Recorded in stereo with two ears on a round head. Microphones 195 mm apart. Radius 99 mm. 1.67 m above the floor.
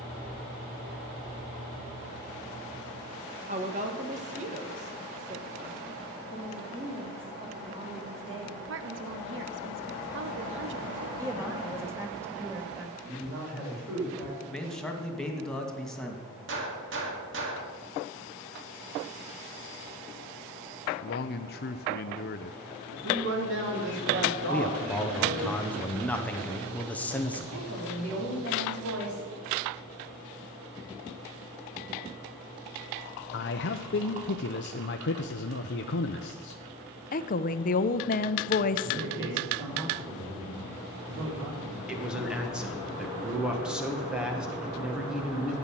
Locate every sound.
3.5 s a woman speaking: 30° right (ahead or behind), 1.6 m
6.3 s a woman speaking: 25° right (ahead or behind), 3 m
8.6 s a woman speaking: 55° right (ahead or behind), 1.0 m
11.2 s a woman speaking: 15° right (ahead or behind), 2.5 m
13.0 s a man speaking: 55° right (ahead or behind), 7.5 m
14.5 s a man speaking: centre (ahead or behind), 2 m
16.5 s a gunshot: 65° right (ahead or behind), 2.5 m
21.0 s a man speaking: 45° left (ahead or behind), 0.5 m
22.9 s a man speaking: 55° right (ahead or behind), 3 m
24.5 s a man speaking: 5° left (ahead or behind), 1.0 m
27.5 s a woman speaking: 70° right (ahead or behind), 4 m
33.3 s a man speaking: 50° left (ahead or behind), 0.6 m
37.1 s a woman speaking: 40° left (ahead or behind), 0.7 m
38.8 s a man speaking: 65° right (ahead or behind), 4.5 m
41.9 s a man speaking: 5° right (ahead or behind), 1.7 m